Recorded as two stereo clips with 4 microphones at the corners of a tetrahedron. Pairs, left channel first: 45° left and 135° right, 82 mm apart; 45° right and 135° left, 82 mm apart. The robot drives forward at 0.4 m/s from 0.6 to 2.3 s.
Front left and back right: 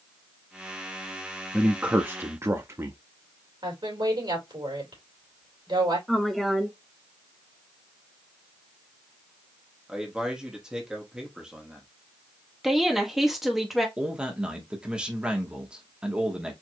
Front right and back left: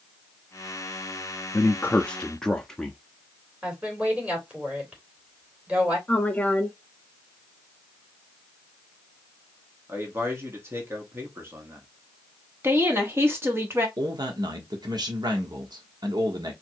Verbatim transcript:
Then he cursed and dropped me. I've been waiting up for it. Go what? Oh my god. I advise you to take out papers on that. Diana hastily dressed. All that night the commission wrangled, and all the next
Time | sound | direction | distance
1.5 | a man speaking | 55° right | 0.5 m
3.6 | a woman speaking | 150° right | 2.5 m
6.1 | a woman speaking | 40° right | 0.7 m
9.9 | a man speaking | 150° left | 1.1 m
12.6 | a woman speaking | 140° left | 1.2 m
14.0 | a man speaking | 150° left | 1.0 m